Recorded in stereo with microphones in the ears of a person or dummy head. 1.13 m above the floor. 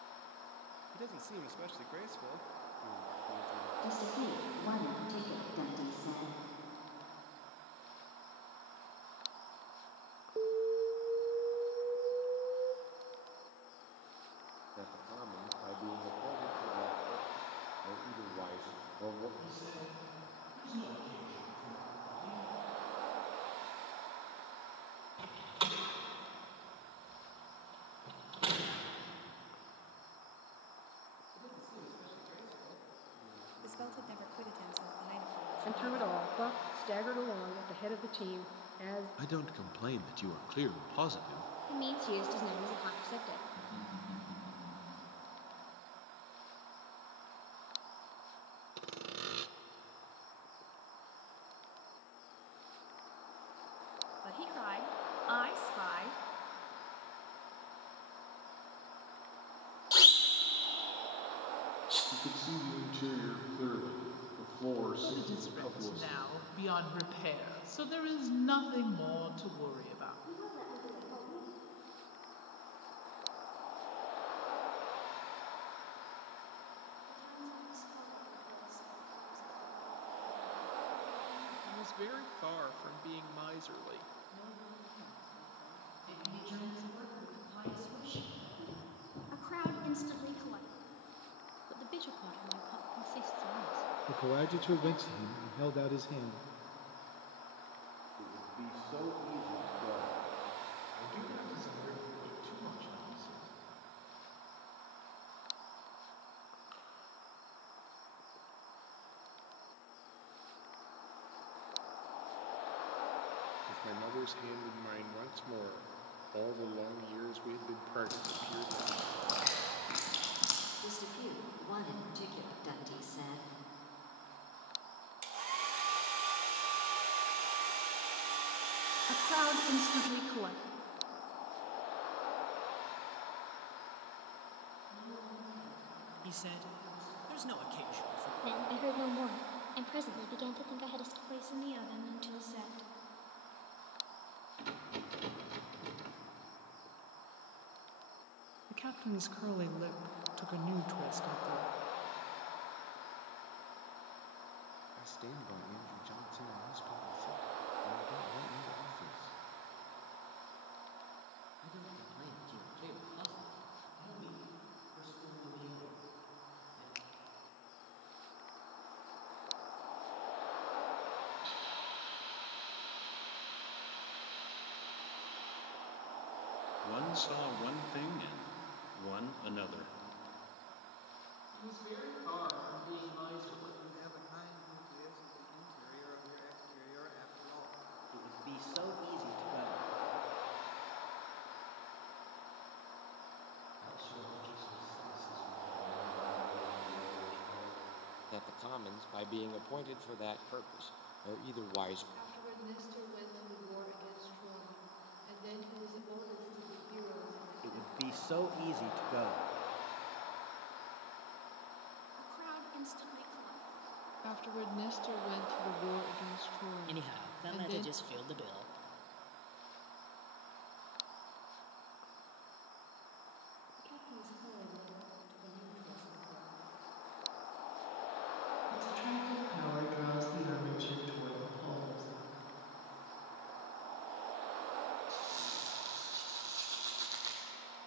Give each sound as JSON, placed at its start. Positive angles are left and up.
{"t": 0.9, "sound": "a man speaking", "side_deg": -35, "distance_m": 0.8}
{"t": 3.8, "sound": "a woman speaking", "side_deg": 80, "distance_m": 2.5}
{"t": 10.4, "sound": "an alarm", "side_deg": -15, "distance_m": 0.5}
{"t": 14.8, "sound": "a man speaking", "side_deg": -25, "distance_m": 1.5}
{"t": 19.4, "sound": "a man speaking", "side_deg": -25, "distance_m": 8.5}
{"t": 25.2, "sound": "a door slam", "side_deg": -25, "distance_m": 2.5}
{"t": 31.4, "sound": "a man speaking", "side_deg": 15, "distance_m": 7.5}
{"t": 33.6, "sound": "a woman speaking", "side_deg": -35, "distance_m": 1.3}
{"t": 35.6, "sound": "a woman speaking", "side_deg": 0, "distance_m": 0.9}
{"t": 39.2, "sound": "a man speaking", "side_deg": 70, "distance_m": 0.7}
{"t": 41.7, "sound": "a woman speaking", "side_deg": 20, "distance_m": 1.5}
{"t": 43.6, "sound": "laughter", "side_deg": 35, "distance_m": 7.0}
{"t": 48.8, "sound": "sawing", "side_deg": -85, "distance_m": 0.6}
{"t": 54.2, "sound": "a woman speaking", "side_deg": -15, "distance_m": 1.6}
{"t": 59.9, "sound": "a siren", "side_deg": 15, "distance_m": 3.0}
{"t": 62.1, "sound": "a man speaking", "side_deg": 15, "distance_m": 1.8}
{"t": 65.0, "sound": "a woman speaking", "side_deg": 70, "distance_m": 1.4}
{"t": 70.2, "sound": "a woman speaking", "side_deg": 35, "distance_m": 4.0}
{"t": 77.1, "sound": "a woman speaking", "side_deg": -85, "distance_m": 4.0}
{"t": 81.7, "sound": "a woman speaking", "side_deg": -55, "distance_m": 0.7}
{"t": 84.3, "sound": "a woman speaking", "side_deg": 55, "distance_m": 2.0}
{"t": 86.1, "sound": "a woman speaking", "side_deg": -70, "distance_m": 6.0}
{"t": 87.7, "sound": "footsteps", "side_deg": 55, "distance_m": 1.9}
{"t": 89.3, "sound": "a woman speaking", "side_deg": 65, "distance_m": 1.9}
{"t": 91.7, "sound": "a woman speaking", "side_deg": 45, "distance_m": 1.1}
{"t": 94.1, "sound": "a man speaking", "side_deg": 55, "distance_m": 0.7}
{"t": 98.2, "sound": "a man speaking", "side_deg": -30, "distance_m": 1.7}
{"t": 100.9, "sound": "a man speaking", "side_deg": -60, "distance_m": 4.0}
{"t": 106.7, "sound": "a splash", "side_deg": 0, "distance_m": 4.5}
{"t": 113.7, "sound": "a man speaking", "side_deg": -50, "distance_m": 0.9}
{"t": 118.1, "sound": "dripping", "side_deg": 80, "distance_m": 4.0}
{"t": 120.8, "sound": "a woman speaking", "side_deg": 75, "distance_m": 3.0}
{"t": 125.2, "sound": "a hair dryer", "side_deg": -40, "distance_m": 1.8}
{"t": 129.1, "sound": "a woman speaking", "side_deg": -20, "distance_m": 1.2}
{"t": 134.9, "sound": "a woman speaking", "side_deg": 75, "distance_m": 9.5}
{"t": 136.2, "sound": "a man speaking", "side_deg": -70, "distance_m": 1.0}
{"t": 138.4, "sound": "a woman speaking", "side_deg": -30, "distance_m": 1.4}
{"t": 141.3, "sound": "a woman speaking", "side_deg": -40, "distance_m": 2.5}
{"t": 144.6, "sound": "a rattle", "side_deg": -50, "distance_m": 1.7}
{"t": 148.7, "sound": "a woman speaking", "side_deg": -70, "distance_m": 0.9}
{"t": 155.0, "sound": "a man speaking", "side_deg": 55, "distance_m": 1.0}
{"t": 161.6, "sound": "a man speaking", "side_deg": -60, "distance_m": 1.7}
{"t": 164.0, "sound": "a man speaking", "side_deg": 55, "distance_m": 7.5}
{"t": 166.9, "sound": "a finger snap", "side_deg": 60, "distance_m": 0.5}
{"t": 171.4, "sound": "a hiss", "side_deg": -35, "distance_m": 6.0}
{"t": 176.8, "sound": "a man speaking", "side_deg": 45, "distance_m": 1.4}
{"t": 181.5, "sound": "a woman speaking", "side_deg": 30, "distance_m": 5.5}
{"t": 183.8, "sound": "a man speaking", "side_deg": 70, "distance_m": 2.0}
{"t": 188.1, "sound": "a man speaking", "side_deg": -70, "distance_m": 2.0}
{"t": 193.8, "sound": "a man speaking", "side_deg": 40, "distance_m": 7.0}
{"t": 198.3, "sound": "a man speaking", "side_deg": 35, "distance_m": 0.6}
{"t": 202.2, "sound": "a woman speaking", "side_deg": -60, "distance_m": 4.0}
{"t": 207.6, "sound": "a man speaking", "side_deg": -45, "distance_m": 0.7}
{"t": 212.2, "sound": "a woman speaking", "side_deg": -85, "distance_m": 1.6}
{"t": 214.2, "sound": "a woman speaking", "side_deg": 30, "distance_m": 0.7}
{"t": 216.9, "sound": "a man speaking", "side_deg": -30, "distance_m": 0.7}
{"t": 223.8, "sound": "a woman speaking", "side_deg": -35, "distance_m": 2.5}
{"t": 228.7, "sound": "a woman speaking", "side_deg": 80, "distance_m": 7.0}
{"t": 235.1, "sound": "a squeak", "side_deg": -10, "distance_m": 2.5}